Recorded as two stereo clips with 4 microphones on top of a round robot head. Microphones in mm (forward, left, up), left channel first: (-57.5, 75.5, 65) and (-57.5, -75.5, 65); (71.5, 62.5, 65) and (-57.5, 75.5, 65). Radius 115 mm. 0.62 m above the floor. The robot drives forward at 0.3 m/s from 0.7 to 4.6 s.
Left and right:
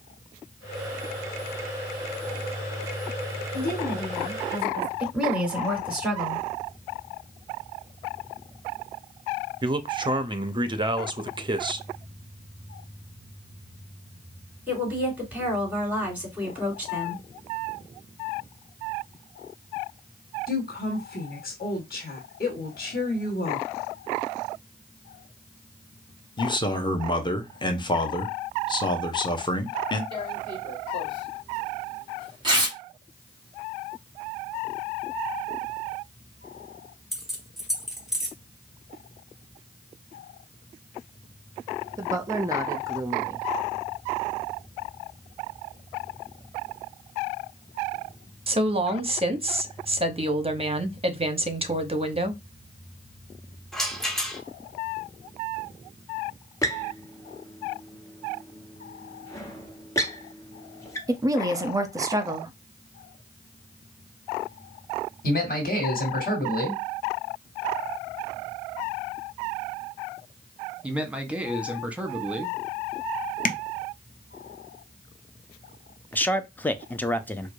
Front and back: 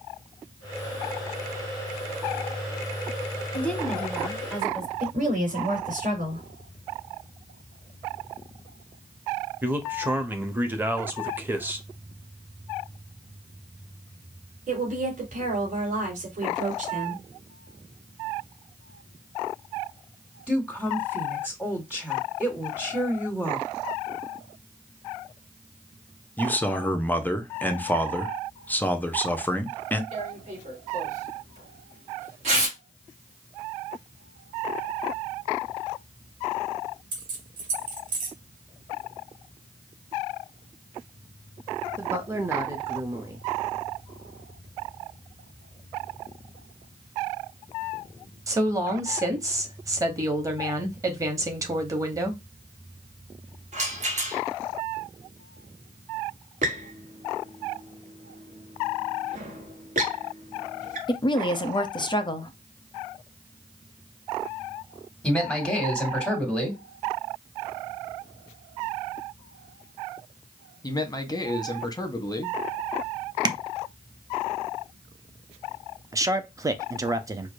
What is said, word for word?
I didn't know that, as it, was, it really isn't worth the struggle. He looked charming and greeted Alice with a kiss. It will be at the peril of our lives if we approach them. Do come, Phoenix, old chap. It will cheer you up. You saw her mother and father, saw their suffering, and... The butler nodded gloomily. So long since, said the older man, advancing toward the window. It really isn't worth the struggle. He met my gaze imperturbably. He met my gaze imperturbably. A sharp click interrupted him.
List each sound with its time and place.
3.5 s a woman speaking: 70° left, 2.0 m; by 4.9 s 80° left, 1.9 m
5.0 s a woman speaking: 170° right, 3 m
9.6 s a man speaking: 120° right, 0.7 m
14.7 s a woman speaking: 170° right, 3 m
20.5 s a woman speaking: 95° left, 1.7 m
26.4 s a man speaking: 60° left, 0.8 m
30.1 s tearing paper: 150° right, 3 m
37.1 s keys jangling: straight behind, 2 m
42.0 s a woman speaking: 135° right, 0.6 m
48.5 s a woman speaking: 125° right, 1.0 m
53.7 s a rattle: 175° left, 1.9 m
56.6 s a squeak: 160° left, 1.2 m
61.1 s a woman speaking: 35° right, 0.6 m
65.2 s a man speaking: 80° left, 2 m
70.8 s a man speaking: 15° right, 0.9 m
73.5 s tapping: 115° left, 0.8 m
76.1 s a man speaking: 155° left, 0.7 m